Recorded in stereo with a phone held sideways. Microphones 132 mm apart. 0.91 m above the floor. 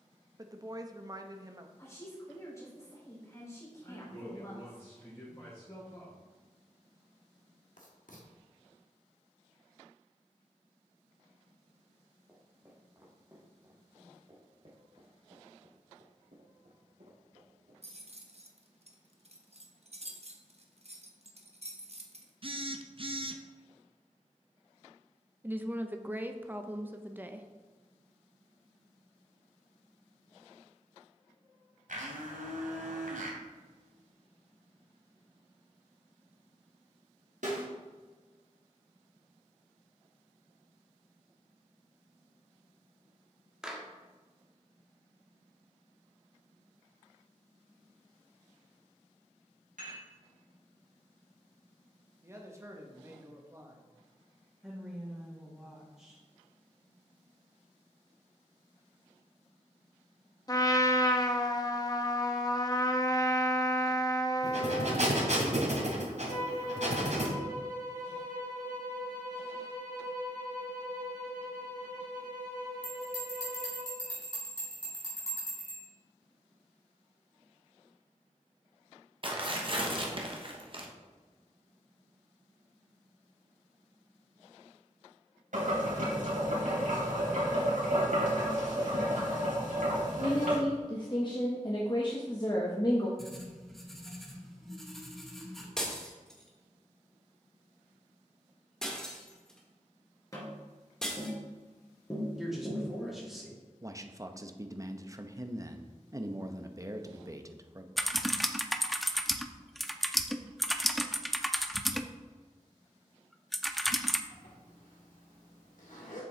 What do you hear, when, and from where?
0.4 s a woman speaking: 30° right (ahead or behind), 0.8 m
1.8 s a woman speaking: 25° left (ahead or behind), 4 m
3.8 s a man speaking: 25° left (ahead or behind), 3.5 m
7.8 s writing: 85° left, 1.3 m
12.3 s footsteps: 5° right (ahead or behind), 2.5 m; by 17.7 s 70° right (ahead or behind), 4 m
17.8 s keys jangling: 55° right (ahead or behind), 1.0 m
22.4 s a phone buzzing: 45° right (ahead or behind), 0.6 m
25.4 s a woman speaking: 15° right (ahead or behind), 0.6 m
31.9 s a blender: 75° right (ahead or behind), 1.9 m
37.4 s a snare drum: 70° right (ahead or behind), 2.5 m
43.6 s a clap: 5° right (ahead or behind), 1.4 m
49.8 s dishes clattering: 75° right (ahead or behind), 3.5 m
52.2 s a man speaking: 20° right (ahead or behind), 1.3 m
54.6 s a woman speaking: 10° right (ahead or behind), 1.6 m
60.5 s a trumpet: 30° left (ahead or behind), 0.8 m
64.4 s breathing: 60° right (ahead or behind), 1.6 m
66.3 s a violin: 65° left (ahead or behind), 3.5 m
72.8 s a bell: 35° right (ahead or behind), 3.5 m
79.2 s tearing paper: 40° right (ahead or behind), 1.2 m
85.5 s boiling: 75° right (ahead or behind), 3.5 m
90.2 s a woman speaking: 35° left (ahead or behind), 1.1 m
93.2 s writing: centre (ahead or behind), 1.3 m
95.8 s breaking glass: 5° left (ahead or behind), 1.7 m
100.3 s tapping: 25° left (ahead or behind), 3.5 m
102.4 s a man speaking: centre (ahead or behind), 2.5 m
103.8 s a man speaking: 25° right (ahead or behind), 0.7 m
108.0 s typing on a keyboard: centre (ahead or behind), 0.5 m
114.3 s a zipper: 85° left, 2.5 m